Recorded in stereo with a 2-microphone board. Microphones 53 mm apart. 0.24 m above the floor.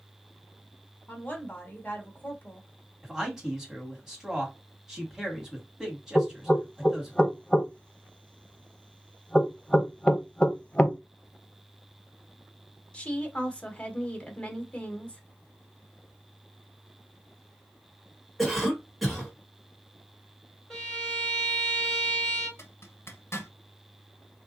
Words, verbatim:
On one body, that of a corporal. If I tease her with a straw, she parries with big gestures like those of her. She also had need of many things.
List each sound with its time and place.
1.1 s a woman speaking: 30° left (ahead or behind), 1.4 m
3.0 s a man speaking: 10° right (ahead or behind), 1.6 m
6.2 s knocking: 20° left (ahead or behind), 0.8 m
12.9 s a woman speaking: 20° left (ahead or behind), 1.0 m
18.4 s a cough: centre (ahead or behind), 1.8 m
20.7 s a violin: 10° left (ahead or behind), 1.8 m
22.6 s a zipper: 55° left (ahead or behind), 1.0 m